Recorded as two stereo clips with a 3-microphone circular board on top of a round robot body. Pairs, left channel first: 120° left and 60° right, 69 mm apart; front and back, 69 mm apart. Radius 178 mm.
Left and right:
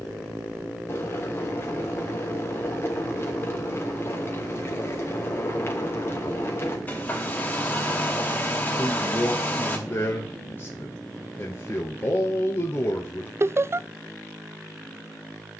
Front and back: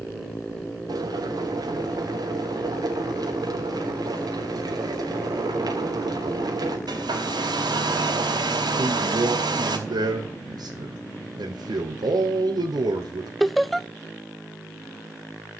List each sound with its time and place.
0.9 s boiling: 170° left, 3.5 m
6.9 s a hair dryer: 175° right, 4 m
8.8 s a man speaking: straight behind, 3.5 m
13.4 s laughter: 90° right, 0.6 m